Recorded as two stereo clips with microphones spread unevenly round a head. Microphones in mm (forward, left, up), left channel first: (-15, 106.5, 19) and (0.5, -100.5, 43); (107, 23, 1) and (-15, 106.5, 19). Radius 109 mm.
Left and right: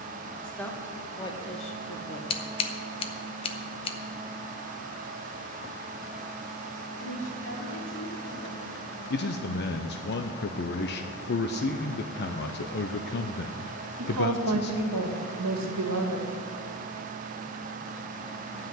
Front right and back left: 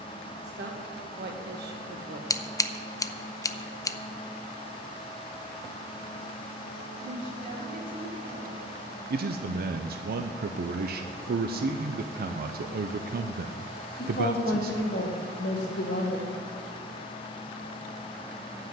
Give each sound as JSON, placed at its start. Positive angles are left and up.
{"t": 0.4, "sound": "a woman speaking", "azimuth_deg": 180, "distance_m": 2.0}
{"t": 2.3, "sound": "scissors", "azimuth_deg": 30, "distance_m": 0.6}
{"t": 7.0, "sound": "a woman speaking", "azimuth_deg": 110, "distance_m": 5.0}
{"t": 9.1, "sound": "a man speaking", "azimuth_deg": 130, "distance_m": 0.7}
{"t": 14.0, "sound": "a woman speaking", "azimuth_deg": -80, "distance_m": 1.7}